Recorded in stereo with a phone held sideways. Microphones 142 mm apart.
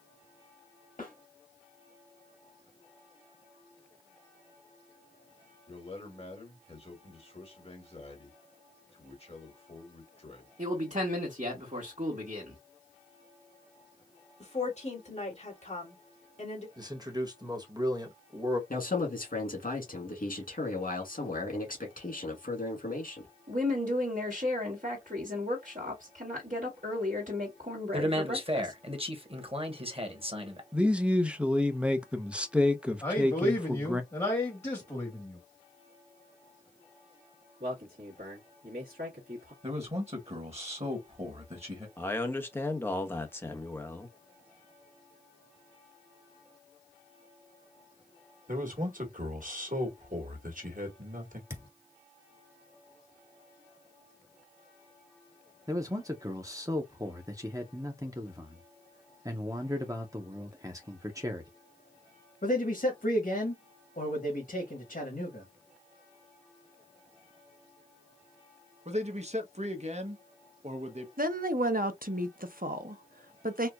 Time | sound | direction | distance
1.0 | a snare drum | 65° left (ahead or behind) | 2.5 m
5.7 | a man speaking | 40° left (ahead or behind) | 2 m
10.6 | a man speaking | 55° right (ahead or behind) | 1.4 m
14.4 | a woman speaking | 50° left (ahead or behind) | 2 m
16.8 | a man speaking | 30° right (ahead or behind) | 1.1 m
18.7 | a man speaking | 70° left (ahead or behind) | 2 m
23.5 | a woman speaking | 60° right (ahead or behind) | 1.6 m
27.9 | a man speaking | 40° right (ahead or behind) | 1.1 m
30.7 | a man speaking | 10° right (ahead or behind) | 0.6 m
33.0 | a man speaking | 25° left (ahead or behind) | 1.5 m
37.6 | a man speaking | 75° right (ahead or behind) | 1.3 m
39.6 | a man speaking | 45° right (ahead or behind) | 1.3 m
42.0 | a man speaking | 15° left (ahead or behind) | 0.8 m
48.5 | a man speaking | 65° right (ahead or behind) | 1.6 m
51.5 | a thud | 15° right (ahead or behind) | 1.3 m
55.7 | a man speaking | 20° right (ahead or behind) | 0.5 m
62.4 | a man speaking | 70° left (ahead or behind) | 1.4 m
68.8 | a man speaking | 50° right (ahead or behind) | 0.9 m
71.2 | a woman speaking | 75° right (ahead or behind) | 0.7 m